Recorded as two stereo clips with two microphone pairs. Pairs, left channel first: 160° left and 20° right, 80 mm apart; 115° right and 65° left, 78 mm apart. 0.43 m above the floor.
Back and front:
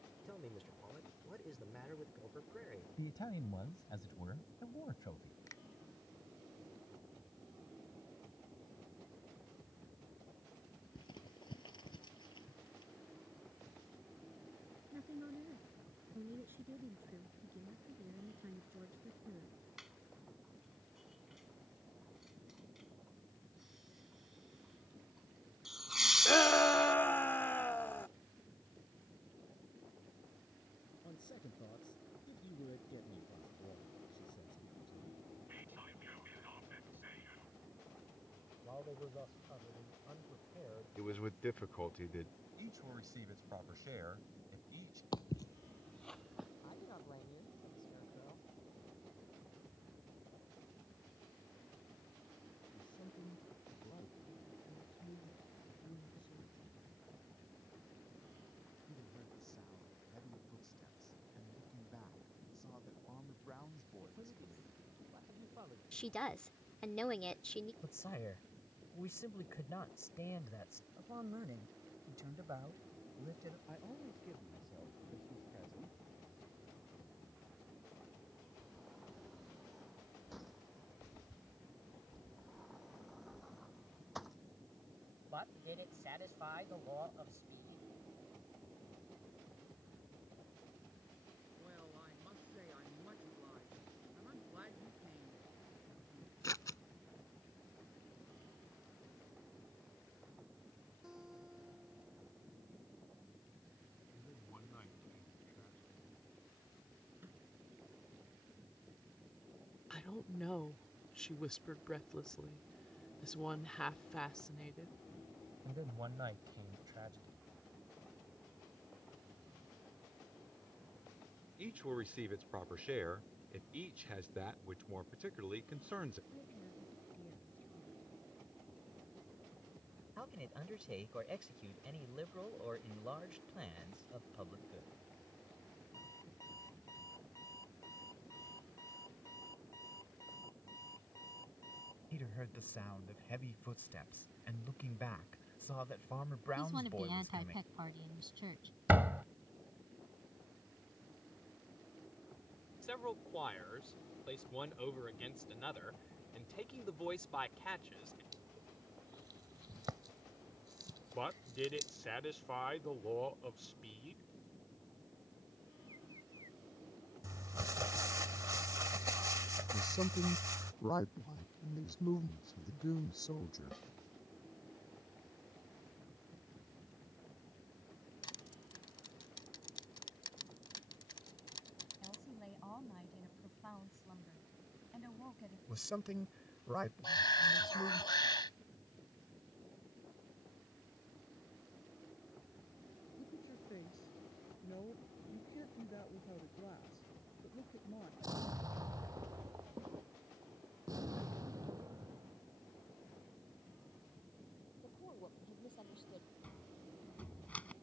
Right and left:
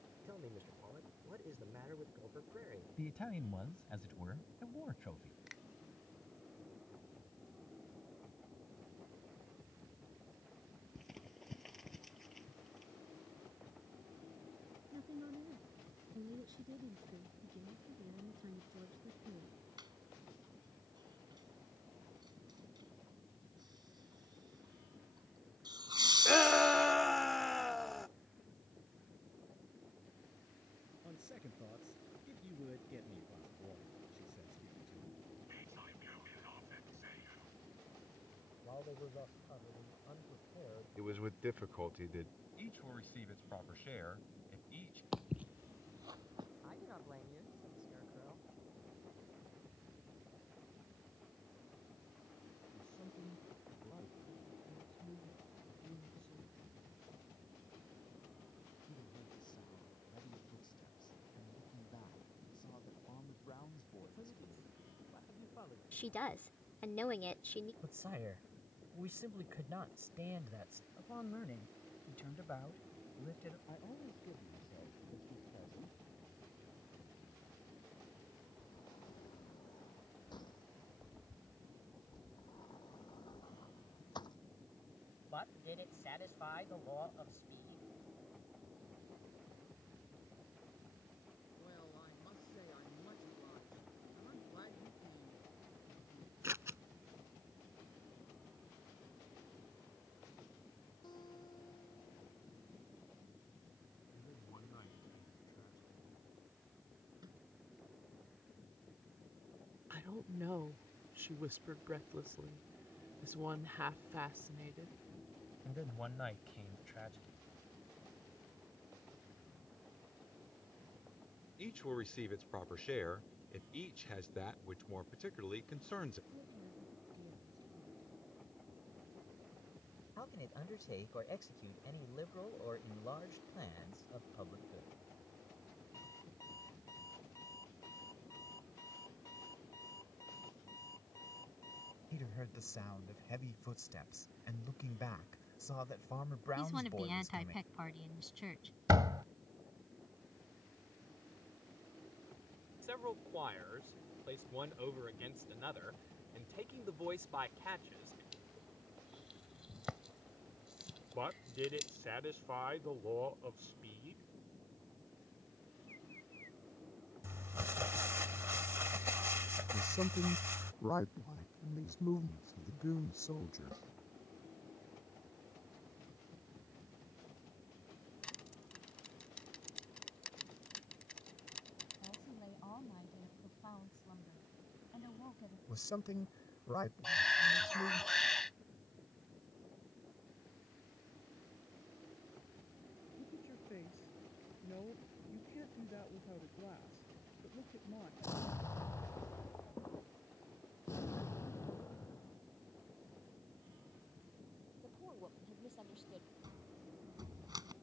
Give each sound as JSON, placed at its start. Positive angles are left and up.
{"t": 0.2, "sound": "a man speaking", "azimuth_deg": 70}
{"t": 3.0, "sound": "a man speaking", "azimuth_deg": 170}
{"t": 5.5, "sound": "a finger snap", "azimuth_deg": 145}
{"t": 10.9, "sound": "crumpling", "azimuth_deg": 160}
{"t": 14.9, "sound": "a woman speaking", "azimuth_deg": 40}
{"t": 19.8, "sound": "laughter", "azimuth_deg": 65}
{"t": 26.2, "sound": "a shout", "azimuth_deg": 155}
{"t": 31.0, "sound": "a man speaking", "azimuth_deg": 145}
{"t": 35.5, "sound": "whispering", "azimuth_deg": 35}
{"t": 38.6, "sound": "a man speaking", "azimuth_deg": -110}
{"t": 41.0, "sound": "a man speaking", "azimuth_deg": 105}
{"t": 42.6, "sound": "a man speaking", "azimuth_deg": -50}
{"t": 45.1, "sound": "footsteps", "azimuth_deg": 150}
{"t": 46.6, "sound": "a man speaking", "azimuth_deg": 145}
{"t": 52.7, "sound": "a man speaking", "azimuth_deg": 170}
{"t": 58.9, "sound": "a man speaking", "azimuth_deg": -115}
{"t": 64.0, "sound": "a man speaking", "azimuth_deg": -65}
{"t": 65.9, "sound": "a woman speaking", "azimuth_deg": -140}
{"t": 67.8, "sound": "a man speaking", "azimuth_deg": 115}
{"t": 71.0, "sound": "a woman speaking", "azimuth_deg": -50}
{"t": 73.7, "sound": "a man speaking", "azimuth_deg": -110}
{"t": 78.6, "sound": "a sliding door", "azimuth_deg": -110}
{"t": 85.3, "sound": "a man speaking", "azimuth_deg": -65}
{"t": 91.6, "sound": "a woman speaking", "azimuth_deg": -90}
{"t": 96.4, "sound": "scissors", "azimuth_deg": 115}
{"t": 101.0, "sound": "a guitar", "azimuth_deg": -100}
{"t": 104.1, "sound": "a man speaking", "azimuth_deg": -135}
{"t": 107.2, "sound": "a microwave", "azimuth_deg": 40}
{"t": 109.9, "sound": "a woman speaking", "azimuth_deg": 85}
{"t": 115.7, "sound": "a man speaking", "azimuth_deg": -30}
{"t": 121.6, "sound": "a man speaking", "azimuth_deg": -55}
{"t": 126.3, "sound": "a woman speaking", "azimuth_deg": 90}
{"t": 130.2, "sound": "a man speaking", "azimuth_deg": -95}
{"t": 135.9, "sound": "an alarm clock", "azimuth_deg": -155}
{"t": 142.1, "sound": "a man speaking", "azimuth_deg": -140}
{"t": 146.6, "sound": "a woman speaking", "azimuth_deg": -20}
{"t": 148.9, "sound": "a door slam", "azimuth_deg": 45}
{"t": 152.8, "sound": "a man speaking", "azimuth_deg": 90}
{"t": 158.3, "sound": "crushing", "azimuth_deg": -10}
{"t": 161.2, "sound": "a man speaking", "azimuth_deg": 65}
{"t": 165.9, "sound": "a bird", "azimuth_deg": -60}
{"t": 167.2, "sound": "crumpling", "azimuth_deg": 20}
{"t": 169.7, "sound": "a man speaking", "azimuth_deg": -165}
{"t": 173.7, "sound": "a snare drum", "azimuth_deg": 75}
{"t": 178.2, "sound": "crushing", "azimuth_deg": 170}
{"t": 182.0, "sound": "a woman speaking", "azimuth_deg": -110}
{"t": 185.7, "sound": "a man speaking", "azimuth_deg": -105}
{"t": 187.0, "sound": "a shout", "azimuth_deg": 160}
{"t": 193.2, "sound": "a woman speaking", "azimuth_deg": -165}
{"t": 198.2, "sound": "an explosion", "azimuth_deg": -60}
{"t": 204.8, "sound": "a woman speaking", "azimuth_deg": 150}
{"t": 206.4, "sound": "a cupboard door", "azimuth_deg": 90}